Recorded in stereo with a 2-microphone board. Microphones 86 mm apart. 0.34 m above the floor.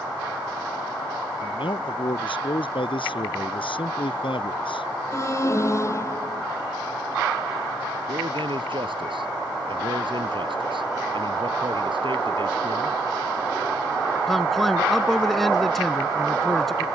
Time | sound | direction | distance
1.4 | a man speaking | 80° left | ?
5.1 | an alarm | 35° left (ahead or behind) | ?
8.1 | a man speaking | 70° right (ahead or behind) | ?
14.3 | a man speaking | centre (ahead or behind) | ?